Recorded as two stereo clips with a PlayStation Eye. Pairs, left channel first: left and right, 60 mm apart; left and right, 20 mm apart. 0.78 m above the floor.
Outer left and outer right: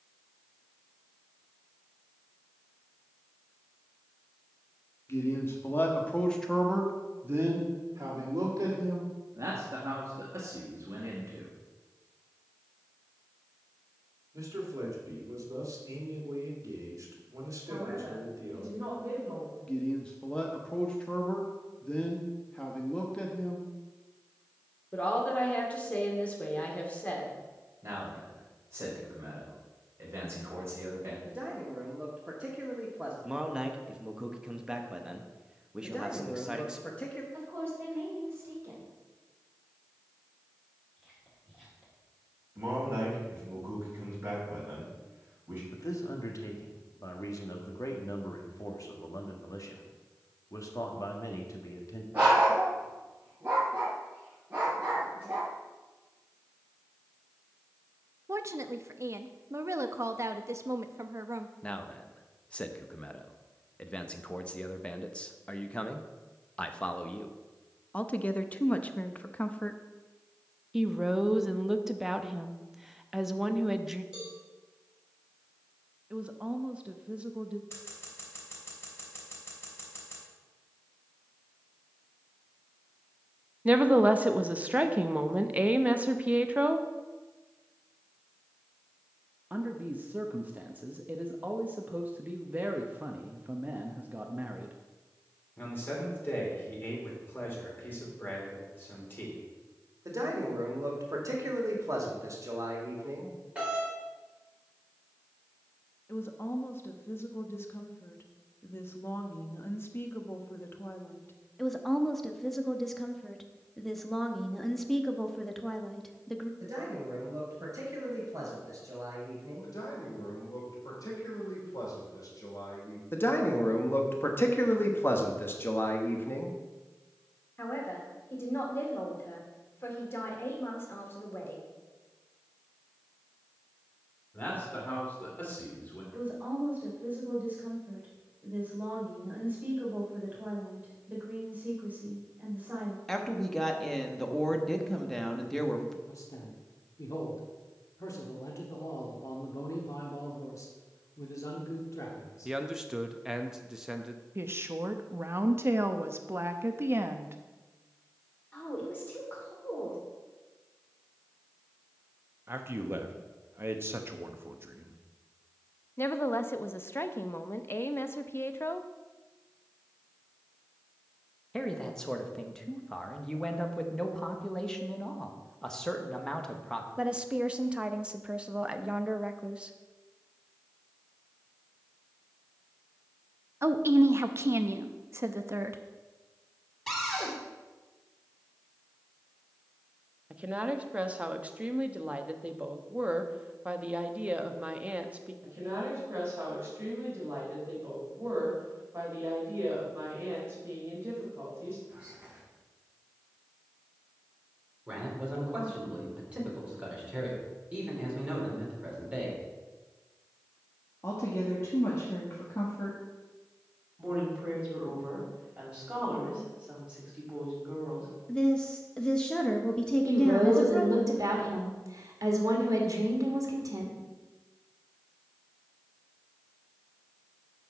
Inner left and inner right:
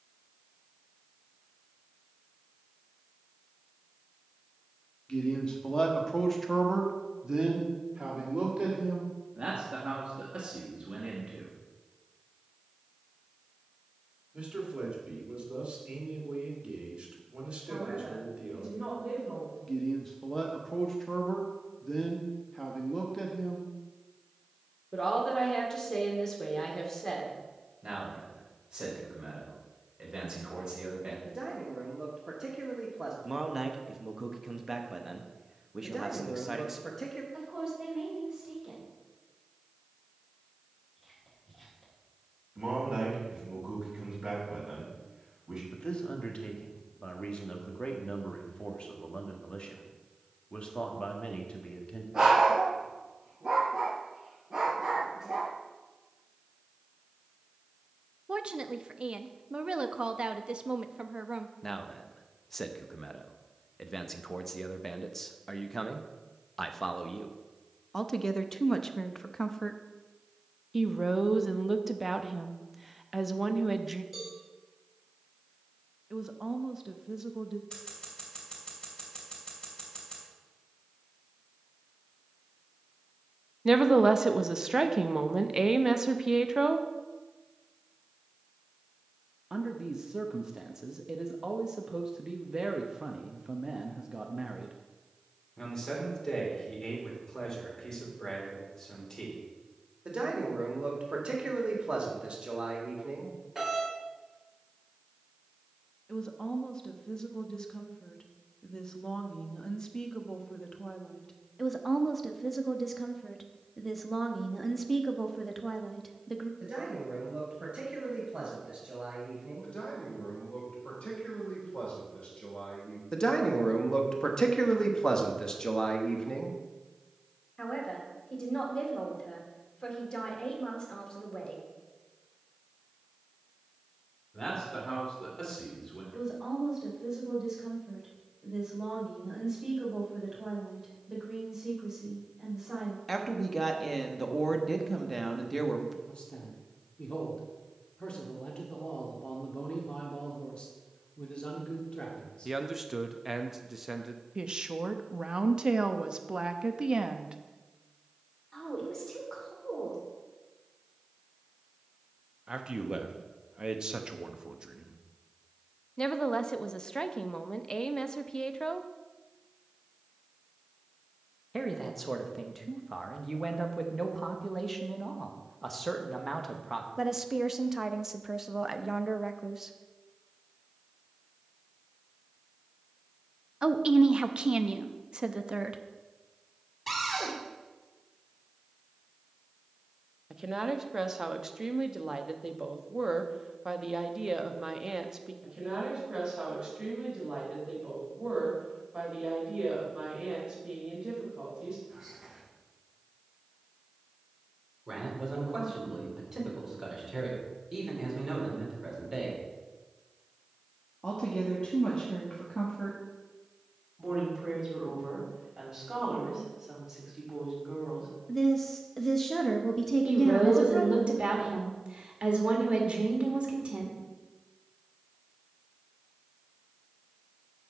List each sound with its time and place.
5.1 s a man speaking: 50° left (ahead or behind), 2 m; by 9.2 s 75° right (ahead or behind), 3 m
9.3 s a man speaking: 55° right (ahead or behind), 1.8 m
14.3 s a man speaking: 65° right (ahead or behind), 2 m
17.7 s a man speaking: 40° right (ahead or behind), 4 m
19.7 s a man speaking: 15° left (ahead or behind), 0.9 m
24.9 s a woman speaking: 20° left (ahead or behind), 1.9 m
27.8 s a man speaking: 40° right (ahead or behind), 4.5 m
31.3 s a man speaking: 10° right (ahead or behind), 1.4 m
33.2 s a man speaking: 15° right (ahead or behind), 1.0 m
35.8 s a man speaking: 20° left (ahead or behind), 1.0 m
37.3 s a woman speaking: 40° right (ahead or behind), 3.5 m
41.0 s whispering: 20° left (ahead or behind), 2.5 m
42.5 s a man speaking: 40° right (ahead or behind), 4.5 m
45.7 s a man speaking: 60° left (ahead or behind), 1.5 m
52.1 s a dog barking: 30° right (ahead or behind), 4.5 m
58.3 s a woman speaking: 50° right (ahead or behind), 0.6 m
61.6 s a man speaking: 15° left (ahead or behind), 0.6 m
67.9 s a woman speaking: 20° left (ahead or behind), 0.6 m
70.7 s a woman speaking: 5° right (ahead or behind), 0.7 m
74.1 s a cowbell: 15° right (ahead or behind), 4.5 m
76.1 s a woman speaking: 20° right (ahead or behind), 0.7 m
77.7 s scissors: 45° left (ahead or behind), 3 m
83.7 s a woman speaking: 25° right (ahead or behind), 0.6 m
89.5 s a man speaking: 30° right (ahead or behind), 0.7 m
95.6 s a man speaking: 35° left (ahead or behind), 3 m
100.0 s a man speaking: 60° right (ahead or behind), 2.0 m
103.5 s a doorbell: 20° right (ahead or behind), 3.5 m
106.1 s a woman speaking: 40° left (ahead or behind), 1.0 m
111.6 s a woman speaking: 5° left (ahead or behind), 1.0 m
116.6 s a man speaking: 60° right (ahead or behind), 5 m
119.6 s a man speaking: 70° left (ahead or behind), 3 m
123.1 s a man speaking: 35° left (ahead or behind), 1.1 m
127.6 s a man speaking: 40° left (ahead or behind), 2 m
134.3 s a man speaking: 30° left (ahead or behind), 2.5 m
136.1 s a woman speaking: 30° right (ahead or behind), 3.5 m
143.1 s a woman speaking: 5° left (ahead or behind), 1.1 m
146.1 s a man speaking: 60° left (ahead or behind), 1.5 m
152.4 s a man speaking: 10° right (ahead or behind), 0.6 m
154.3 s a woman speaking: 40° right (ahead or behind), 0.7 m
158.5 s a woman speaking: 30° left (ahead or behind), 2.5 m
162.5 s a man speaking: 40° right (ahead or behind), 0.8 m
166.0 s a woman speaking: 40° left (ahead or behind), 0.5 m
171.5 s a man speaking: 10° left (ahead or behind), 0.9 m
177.0 s a woman speaking: 20° right (ahead or behind), 0.6 m
183.6 s a woman speaking: 45° right (ahead or behind), 0.6 m
186.9 s a cupboard door: 10° left (ahead or behind), 2.5 m
190.3 s a woman speaking: 20° right (ahead or behind), 0.8 m
195.4 s a woman speaking: 40° right (ahead or behind), 4 m
201.9 s whispering: 20° right (ahead or behind), 4.5 m
204.9 s a man speaking: 20° right (ahead or behind), 3.5 m
211.0 s a woman speaking: 50° left (ahead or behind), 1.6 m
214.0 s a woman speaking: 25° right (ahead or behind), 5 m
218.3 s a woman speaking: 10° left (ahead or behind), 0.7 m
220.1 s a woman speaking: 70° right (ahead or behind), 2 m